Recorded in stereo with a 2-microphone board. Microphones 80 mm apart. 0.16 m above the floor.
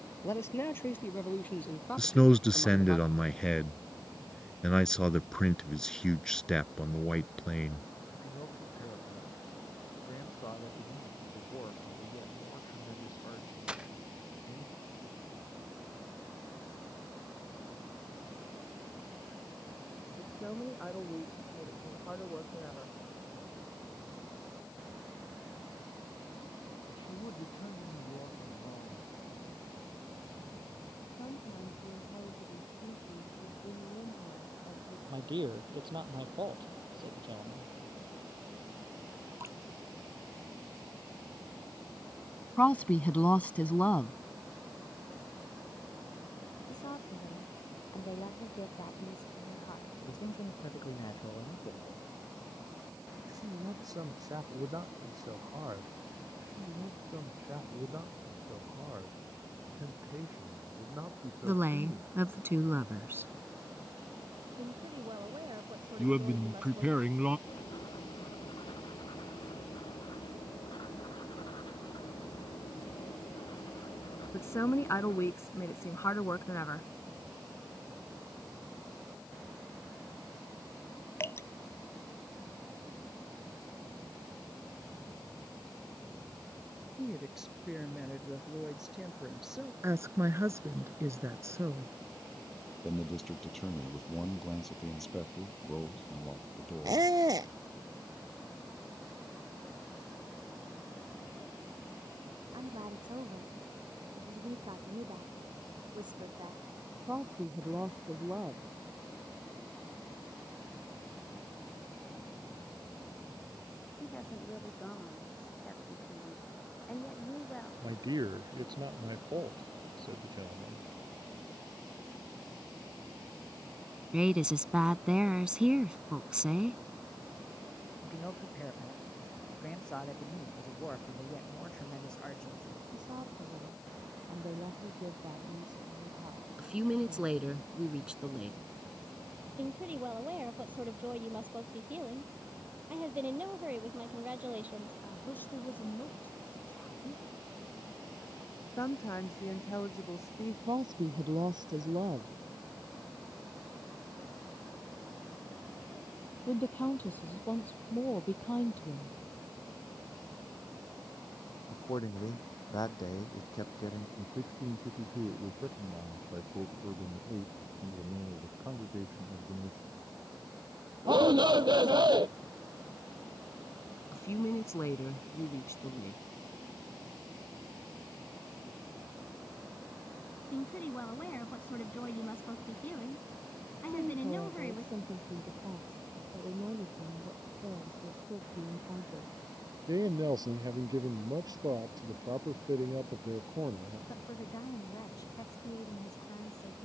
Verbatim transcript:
Let us now trace the revolutions in prophecy. The snows descended on my head, and I saw the print of his huge step on the white plain. So many idle weeks made it seem harder work than ever. She would return to New York in the morning. Sometimes the intelligent species would bring you in here. My dear, it's not my fault, said the gentleman. Crosby had lost his love. He sobbed for her, and they let her get that peace in her heart. This one seems perfectly natural and equitable. If she met some chap who would not be so hard. If she met some chap who would not be so hard. Temptation would not be so The lay of the two lovers. Been pretty well aware of what sort you of have been preparing long. But so many idle weeks made it seem harder work than ever. He had experimented with Lloyd's temper himself. Ask my husband, is that so? Then the district attorney, with one glance at the inspector, rose and locked the door. I'm glad it's over. And we've got you back, whispered Beth. Crosby had lost his love. He hasn't really gone, except for two weeks. And yet you, well... My dear, it's not my fault, said the gentleman. Raid is as bad there as here, folks say. Looking over the parapet, Graham saw that beneath was a wharf with a yet more tremendous arch entry. She sobbed a little, and they let her give that east in her heart. A few minutes later, we reached the lake. Being pretty well aware of what sort of joy you must both be feeling, I have been in no hurry with my congratulations. I wish there was a note. Happy? Sometimes the intelligible species. Crosby had lost his love. Would the countesses once more be kind to him? Accordingly, that day it kept getting. In sixteen fifty-two it was written down by Pope Urban the eighth under the name of the Congregation of the Mission. A few minutes later, we reached the lake. Being pretty well aware of what sort of joy you must both be feeling, I have been in no hurry with something seemed to pass that reminded him what storms were still to be encountered. Gay and Nelson, having given much thought to the proper fitting up of their corner, but for the dying wretch expatiating his crimes so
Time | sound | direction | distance
0.2 | a man speaking | 40° left (ahead or behind) | ?
2.0 | a man speaking | 5° left (ahead or behind) | ?
8.1 | a man speaking | 50° left (ahead or behind) | ?
13.7 | breaking glass | 10° right (ahead or behind) | ?
20.2 | a woman speaking | centre (ahead or behind) | ?
26.9 | a man speaking | 85° left | ?
31.2 | a woman speaking | 60° left (ahead or behind) | ?
35.1 | a man speaking | 70° right (ahead or behind) | ?
39.4 | dripping | 35° right (ahead or behind) | ?
42.6 | a woman speaking | 20° left (ahead or behind) | ?
46.7 | a woman speaking | 65° left (ahead or behind) | ?
50.0 | a man speaking | 60° left (ahead or behind) | ?
53.3 | a man speaking | 50° right (ahead or behind) | ?
56.4 | a man speaking | 30° right (ahead or behind) | ?
61.4 | a woman speaking | 30° right (ahead or behind) | ?
64.6 | a woman speaking | 70° right (ahead or behind) | ?
66.0 | a man speaking | 15° right (ahead or behind) | ?
67.5 | writing | 75° left (ahead or behind) | ?
74.3 | a woman speaking | 35° left (ahead or behind) | ?
81.2 | dripping | 35° left (ahead or behind) | ?
87.0 | a woman speaking | 5° right (ahead or behind) | ?
89.8 | a woman speaking | 35° right (ahead or behind) | ?
92.8 | a man speaking | centre (ahead or behind) | ?
96.8 | a squeak | 55° right (ahead or behind) | ?
102.5 | a woman speaking | 75° right (ahead or behind) | ?
107.1 | a woman speaking | 20° right (ahead or behind) | ?
114.0 | a woman speaking | 10° left (ahead or behind) | ?
117.8 | a man speaking | 65° right (ahead or behind) | ?
124.1 | a woman speaking | 10° right (ahead or behind) | ?
128.0 | a man speaking | 10° left (ahead or behind) | ?
132.9 | a woman speaking | 60° right (ahead or behind) | ?
136.6 | a woman speaking | 10° right (ahead or behind) | ?
139.6 | a woman speaking | 20° right (ahead or behind) | ?
145.0 | a woman speaking | 25° left (ahead or behind) | ?
148.8 | a woman speaking | 35° left (ahead or behind) | ?
150.7 | a woman speaking | 65° right (ahead or behind) | ?
156.5 | a woman speaking | 25° left (ahead or behind) | ?
161.7 | a man speaking | 60° left (ahead or behind) | ?
164.2 | a man speaking | 25° right (ahead or behind) | ?
171.1 | a shout | 65° right (ahead or behind) | ?
174.1 | a woman speaking | 35° left (ahead or behind) | ?
180.5 | a woman speaking | 25° left (ahead or behind) | ?
183.9 | a woman speaking | 25° right (ahead or behind) | ?
189.9 | a man speaking | 55° right (ahead or behind) | ?
194.1 | a woman speaking | 50° left (ahead or behind) | ?